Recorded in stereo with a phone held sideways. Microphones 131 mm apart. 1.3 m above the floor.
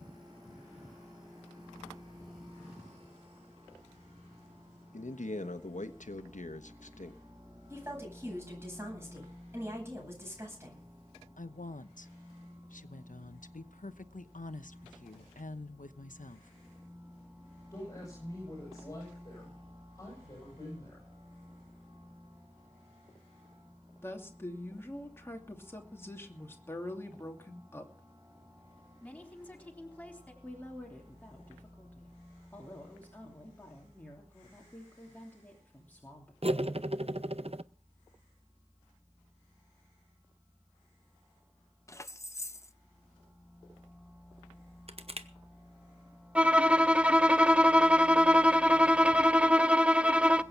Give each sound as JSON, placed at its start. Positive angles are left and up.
{"t": 4.9, "sound": "a man speaking", "side_deg": 70, "distance_m": 1.2}
{"t": 7.7, "sound": "a woman speaking", "side_deg": -20, "distance_m": 9.5}
{"t": 11.4, "sound": "a woman speaking", "side_deg": 80, "distance_m": 0.9}
{"t": 17.7, "sound": "a woman speaking", "side_deg": 25, "distance_m": 7.5}
{"t": 24.0, "sound": "a woman speaking", "side_deg": 15, "distance_m": 3.0}
{"t": 29.0, "sound": "a woman speaking", "side_deg": 10, "distance_m": 3.5}
{"t": 30.4, "sound": "a woman speaking", "side_deg": 10, "distance_m": 3.0}
{"t": 36.4, "sound": "cutlery clinking", "side_deg": -50, "distance_m": 0.6}
{"t": 41.9, "sound": "keys jangling", "side_deg": 20, "distance_m": 0.7}
{"t": 44.9, "sound": "crushing", "side_deg": -50, "distance_m": 1.0}
{"t": 46.4, "sound": "a violin", "side_deg": -10, "distance_m": 0.6}